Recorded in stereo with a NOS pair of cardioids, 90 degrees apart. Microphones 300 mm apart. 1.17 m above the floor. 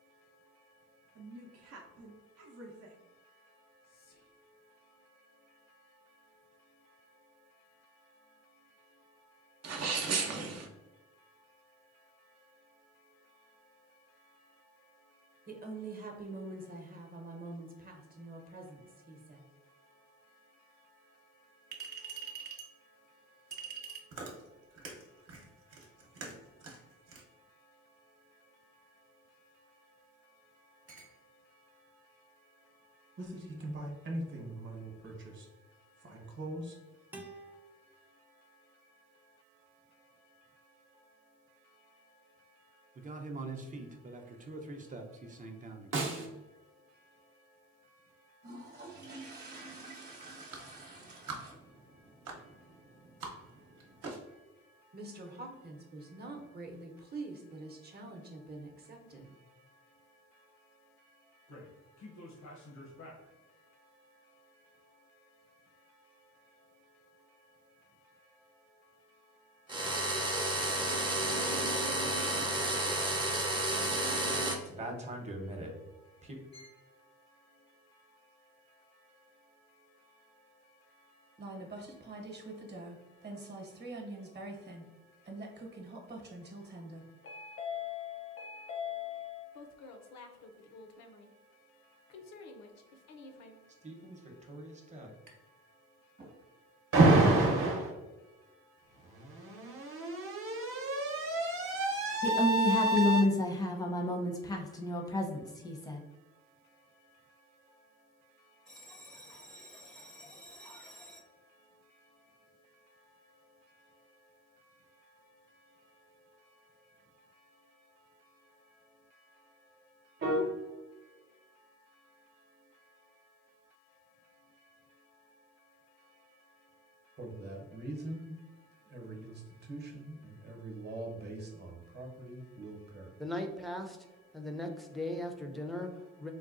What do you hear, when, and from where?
1.1 s a woman speaking: 55° right, 0.6 m
3.8 s whispering: 35° left, 0.7 m
9.6 s a sneeze: 60° right, 0.8 m
15.5 s a woman speaking: 30° right, 0.9 m
21.7 s a clink: 35° right, 0.6 m
24.1 s chewing: 60° right, 0.9 m
30.9 s a clink: 30° right, 0.9 m
33.2 s a man speaking: 45° right, 1.1 m
37.1 s a guitar: 5° right, 0.6 m
43.0 s a man speaking: 30° right, 0.6 m
45.9 s a snare drum: 45° right, 0.7 m
48.4 s a toilet flushing: 40° right, 1.0 m
50.5 s a clap: 60° right, 0.9 m
54.9 s a woman speaking: 35° right, 0.8 m
61.5 s a man speaking: 70° left, 0.9 m
69.7 s a drill: 15° right, 0.6 m
74.7 s a man speaking: 25° right, 0.9 m
76.5 s a violin: 70° left, 0.8 m
81.4 s a woman speaking: 35° right, 1.0 m
87.2 s a chime: 55° left, 0.8 m
89.5 s a woman speaking: 70° left, 0.6 m
93.7 s a man speaking: 25° right, 0.8 m
95.3 s tapping: 30° right, 1.1 m
96.9 s an alarm: 50° right, 0.9 m
102.2 s a woman speaking: 15° left, 0.7 m
108.7 s a bell: straight ahead, 0.6 m
120.2 s a piano: 40° right, 0.9 m
127.2 s a man speaking: 35° right, 0.9 m
133.2 s a man speaking: straight ahead, 0.5 m